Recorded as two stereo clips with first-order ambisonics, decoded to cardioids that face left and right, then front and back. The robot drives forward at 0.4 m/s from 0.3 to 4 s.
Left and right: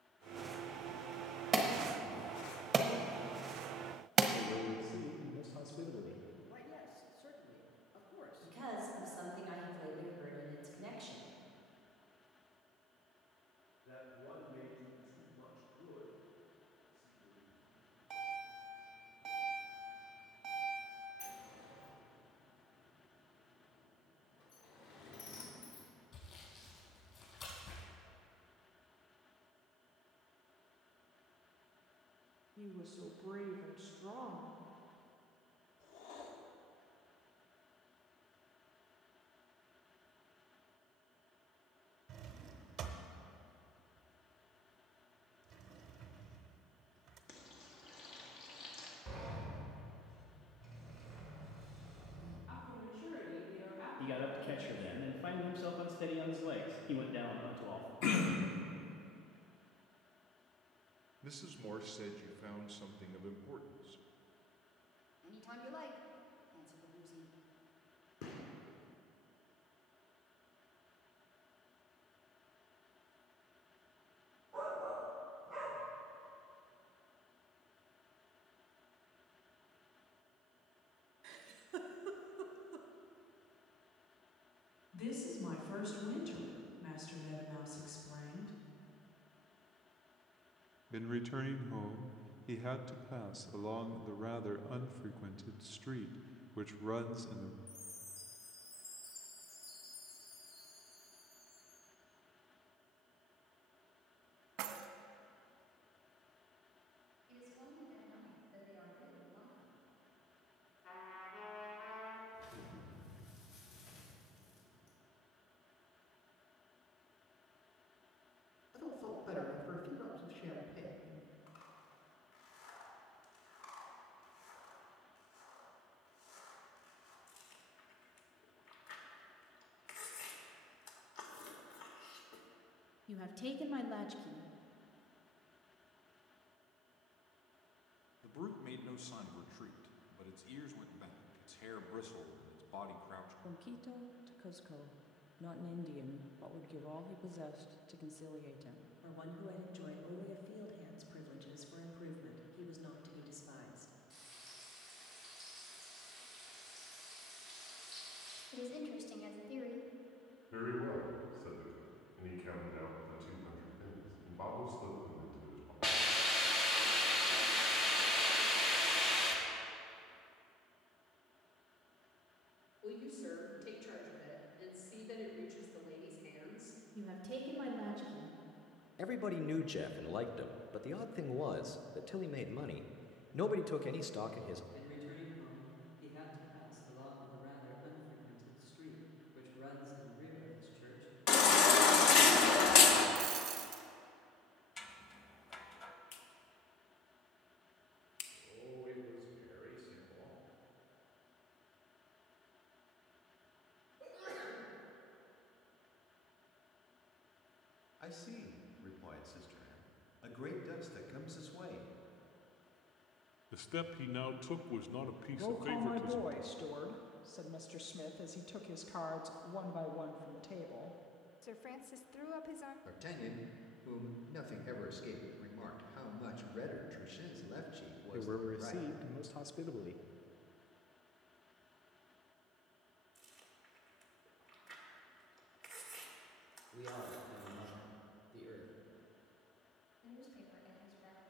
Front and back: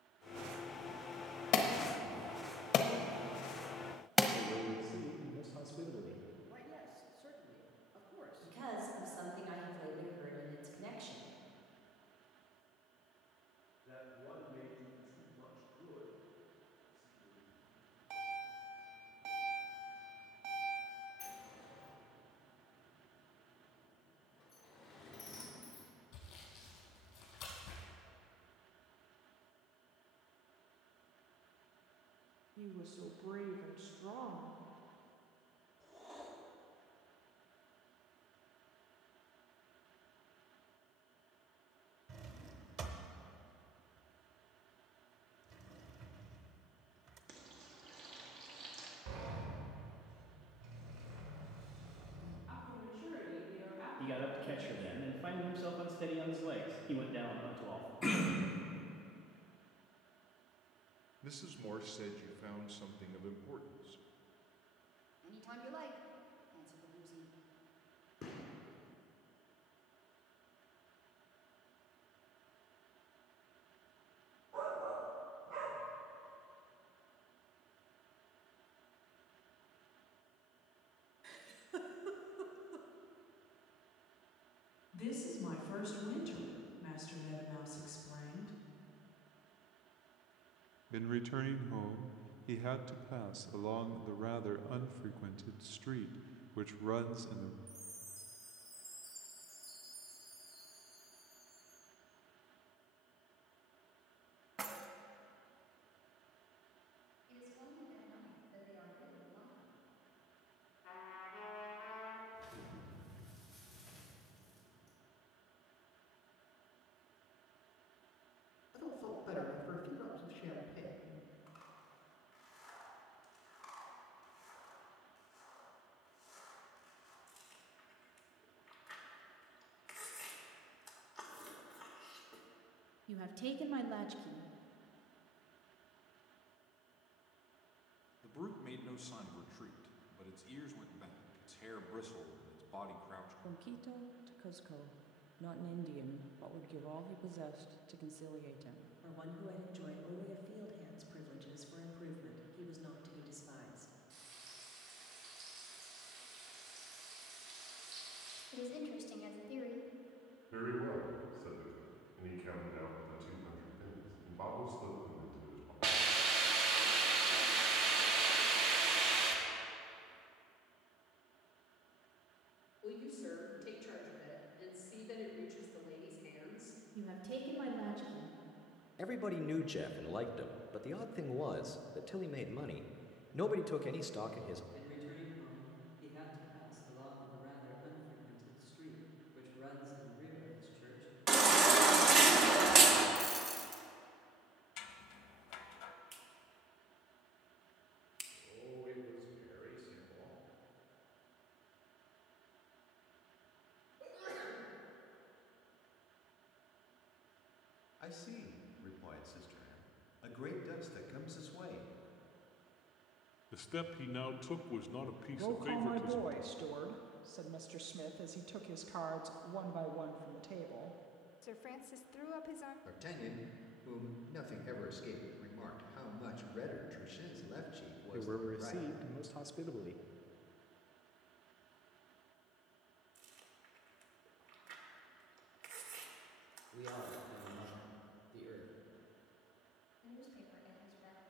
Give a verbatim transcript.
Responsibility. Why, yes, certainly, of course. Because of something I have lately heard in its connection. That one may do too much good. You were so brave and strong. He got up to catch her then, and finding himself unsteady on his legs, he went down onto all fours. Missus Morse said you found something of importance. Anytime you like, answered the Lucy. This is my first winter, Master Leadmouse explained. In returning home, he had to pass along the rather unfrequented street which runs in the... You have taken my latchkey. The brute made no sign of retreat, but its ears went back, its hair bristled, and its body crouched. From Quito to Cusco, not an Indian, but would give all he possessed to conciliate him. For one who had enjoyed only a field hand's privileges for improvement, he was not to be despised. It is interesting as a theory. Very well, said the cook, and he counted out the two hundred pennies, and Bobble slipped them into his pocket. Will you, sir, take charge of it and see that it reaches the lady's hands? You have taken my latchkey. Everybody knew Jeff and liked him, but the odd thing was that till he made money, nobody took any stock in his... In returning home, he had to pass along the rather unfrequented street which runs in the rear of his church. Oh, it was very simple. I see, replied Sister Anne. A great dust that comes this way. The step he now took was not a piece Go of favoritism. Go call my boy, steward, said Mister Smith as he took his cards one by one from the table. Sir Francis threw up his arm. D'Artagnan, whom nothing ever escaped, remarked how much redder Truchet's left cheek was. They were received right. most hospitably. We are, the earth. The newspaper at his back.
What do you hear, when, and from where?
1.5 s an alarm: 15° right, 1.2 m; by 4.2 s 80° right, 0.7 m
4.3 s a man speaking: 105° left, 1.0 m
6.5 s a man speaking: 115° left, 2.0 m
8.4 s a woman speaking: 170° left, 3 m
13.8 s a man speaking: 100° left, 3 m
17.5 s a bell: 155° right, 2 m
21.2 s a sliding door: 75° left, 3 m
26.1 s sawing: 30° left, 4 m
32.6 s a woman speaking: 170° right, 0.8 m
35.8 s a whoosh: 95° left, 1.0 m
42.1 s a drawer: 140° right, 0.9 m
47.3 s frying: 135° left, 1.6 m
49.1 s a sliding door: 175° left, 2.0 m
52.5 s a woman speaking: 115° left, 3 m
54.0 s a man speaking: 110° left, 0.9 m
58.0 s throat clearing: 85° left, 1.3 m
61.2 s a man speaking: 155° right, 0.8 m
65.2 s a woman speaking: 145° left, 1.8 m
68.2 s a gunshot: 75° left, 3.5 m
74.5 s a shout: 165° right, 0.9 m
81.2 s a giggle: 130° right, 1.0 m
84.9 s a woman speaking: 45° left, 3 m
90.9 s a man speaking: 175° right, 0.5 m
97.7 s a chime: 120° left, 3.5 m
104.6 s keys jangling: 115° right, 0.7 m
107.3 s a woman speaking: 165° left, 4.5 m
110.8 s a trumpet: 40° left, 3 m
112.3 s an explosion: 95° left, 3 m
118.7 s a man speaking: 35° left, 2.5 m
121.5 s a zipper: 85° left, 2 m
127.3 s chewing: 100° left, 1.6 m
133.1 s a woman speaking: 165° left, 0.8 m
138.2 s a man speaking: 80° left, 0.9 m
143.4 s a woman speaking: 160° left, 0.7 m
149.0 s a woman speaking: 110° left, 1.8 m
154.1 s frying: 160° left, 4 m
158.5 s a woman speaking: 45° left, 1.7 m
160.5 s a man speaking: 145° left, 3 m
165.8 s a hiss: 150° left, 1.5 m
172.8 s a woman speaking: 65° left, 3 m
176.9 s a woman speaking: 165° right, 1.3 m
179.0 s a man speaking: 70° left, 0.6 m
184.7 s a man speaking: 110° left, 3 m
191.3 s a baby crying: 120° left, 1.0 m
193.2 s a dropped coin: 105° right, 1.0 m
194.8 s scissors: 20° left, 0.8 m
196.1 s a clap: 105° left, 1.0 m
198.3 s a man speaking: 175° left, 3.5 m
204.0 s a sneeze: straight behind, 4 m
208.0 s a man speaking: 35° left, 1.3 m
213.5 s a man speaking: 65° left, 0.6 m
215.4 s a woman speaking: 150° left, 0.6 m
221.4 s a woman speaking: 40° left, 0.5 m
222.8 s a man speaking: 60° left, 1.4 m
228.1 s a man speaking: 95° left, 0.5 m
233.2 s chewing: straight behind, 1.4 m
236.7 s a man speaking: 170° left, 2.5 m
240.0 s a woman speaking: 50° left, 4 m